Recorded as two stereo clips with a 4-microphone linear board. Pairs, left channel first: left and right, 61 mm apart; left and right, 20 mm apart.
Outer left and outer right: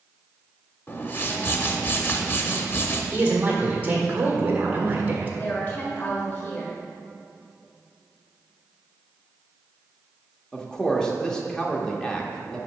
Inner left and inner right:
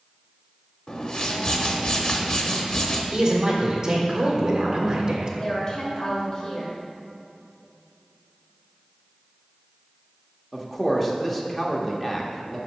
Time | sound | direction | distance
0.9 | a whoosh | 35° left (ahead or behind) | 0.8 m
3.1 | a man speaking | 25° right (ahead or behind) | 1.5 m
5.4 | a woman speaking | 35° left (ahead or behind) | 1.4 m
10.5 | a man speaking | 10° left (ahead or behind) | 0.9 m